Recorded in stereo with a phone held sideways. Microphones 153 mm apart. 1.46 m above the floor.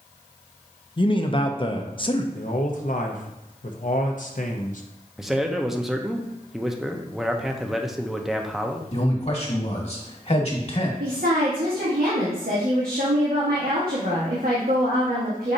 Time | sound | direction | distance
1.0 | a man speaking | 35° left (ahead or behind) | 0.6 m
2.3 | a man speaking | 60° left (ahead or behind) | 0.7 m
5.2 | a man speaking | centre (ahead or behind) | 0.5 m
8.9 | a man speaking | 45° left (ahead or behind) | 1.3 m
11.0 | a woman speaking | 70° right (ahead or behind) | 1.1 m